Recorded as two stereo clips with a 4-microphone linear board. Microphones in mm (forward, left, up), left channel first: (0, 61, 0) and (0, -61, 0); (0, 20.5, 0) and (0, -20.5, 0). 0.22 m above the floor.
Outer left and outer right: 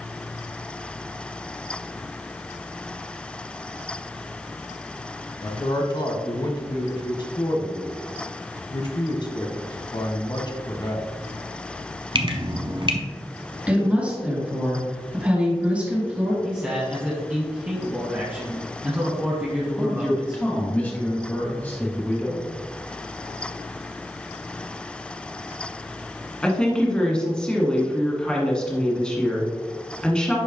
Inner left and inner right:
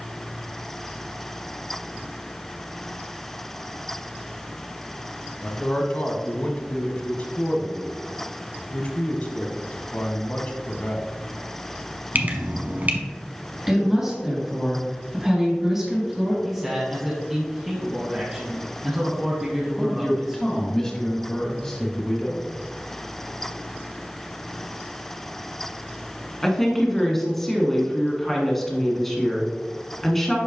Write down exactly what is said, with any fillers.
After our talk, we went to the explore field, which we expect to find much of that. It must, therefore, have had a brisk employ, he said, as if incapable of action, until the four figures were above his tongue. Mister Burns, said the widow. I thank you very sincerely for your kindness to me this year, and shall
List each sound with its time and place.
5.4 s a man speaking: 40° left (ahead or behind), 1.2 m
12.2 s dripping: 45° right (ahead or behind), 0.9 m
13.7 s a woman speaking: 10° right (ahead or behind), 2.5 m
16.4 s a man speaking: 15° right (ahead or behind), 1.5 m
19.8 s a man speaking: 15° left (ahead or behind), 1.5 m
26.4 s a woman speaking: 5° left (ahead or behind), 1.9 m